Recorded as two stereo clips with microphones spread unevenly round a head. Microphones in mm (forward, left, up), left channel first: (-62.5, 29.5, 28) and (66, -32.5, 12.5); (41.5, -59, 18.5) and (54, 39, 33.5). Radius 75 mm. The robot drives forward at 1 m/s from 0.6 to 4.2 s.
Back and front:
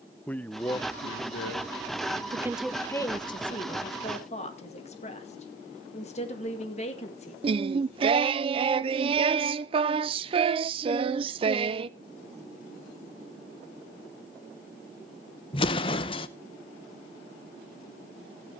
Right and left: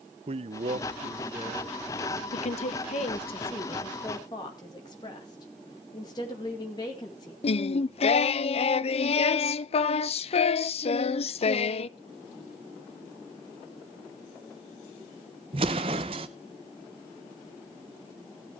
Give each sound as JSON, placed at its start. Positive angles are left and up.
{"t": 0.3, "sound": "a man speaking", "azimuth_deg": 75, "distance_m": 0.6}
{"t": 2.3, "sound": "a woman speaking", "azimuth_deg": -90, "distance_m": 0.7}
{"t": 7.4, "sound": "singing", "azimuth_deg": -80, "distance_m": 0.5}
{"t": 15.5, "sound": "an explosion", "azimuth_deg": 110, "distance_m": 0.6}